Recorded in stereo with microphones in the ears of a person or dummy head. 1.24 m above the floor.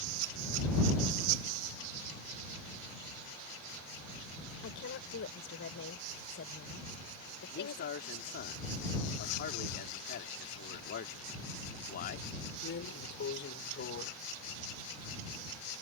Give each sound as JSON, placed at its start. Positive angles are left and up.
{"t": 4.6, "sound": "a woman speaking", "side_deg": 60}
{"t": 7.5, "sound": "a man speaking", "side_deg": 50}
{"t": 12.6, "sound": "a drawer", "side_deg": 55}